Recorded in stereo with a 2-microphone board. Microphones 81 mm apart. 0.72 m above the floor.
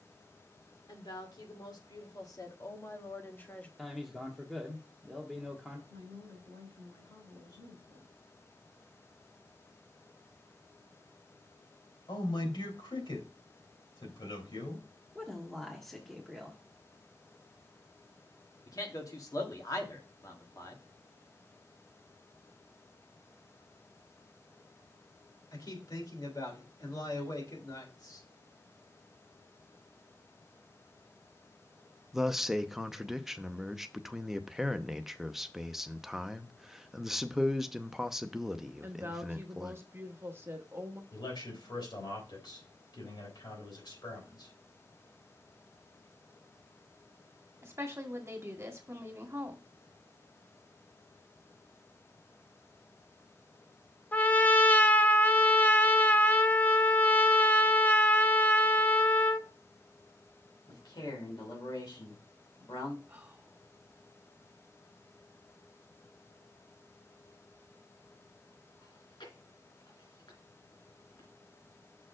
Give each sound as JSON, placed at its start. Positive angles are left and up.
{"t": 0.9, "sound": "a woman speaking", "side_deg": 65, "distance_m": 2.5}
{"t": 3.8, "sound": "a man speaking", "side_deg": 0, "distance_m": 1.2}
{"t": 5.9, "sound": "a woman speaking", "side_deg": 65, "distance_m": 3.5}
{"t": 12.1, "sound": "a man speaking", "side_deg": 80, "distance_m": 3.0}
{"t": 15.2, "sound": "a woman speaking", "side_deg": 5, "distance_m": 1.3}
{"t": 18.7, "sound": "a man speaking", "side_deg": 50, "distance_m": 1.8}
{"t": 25.5, "sound": "a man speaking", "side_deg": 60, "distance_m": 3.0}
{"t": 32.1, "sound": "a man speaking", "side_deg": -5, "distance_m": 0.5}
{"t": 38.8, "sound": "a woman speaking", "side_deg": -30, "distance_m": 1.1}
{"t": 41.1, "sound": "a man speaking", "side_deg": 65, "distance_m": 3.5}
{"t": 47.6, "sound": "a woman speaking", "side_deg": -35, "distance_m": 1.7}
{"t": 54.1, "sound": "a trumpet", "side_deg": 20, "distance_m": 0.7}
{"t": 60.7, "sound": "a man speaking", "side_deg": 65, "distance_m": 3.0}
{"t": 63.1, "sound": "whispering", "side_deg": -25, "distance_m": 1.9}
{"t": 68.8, "sound": "chewing", "side_deg": 80, "distance_m": 3.0}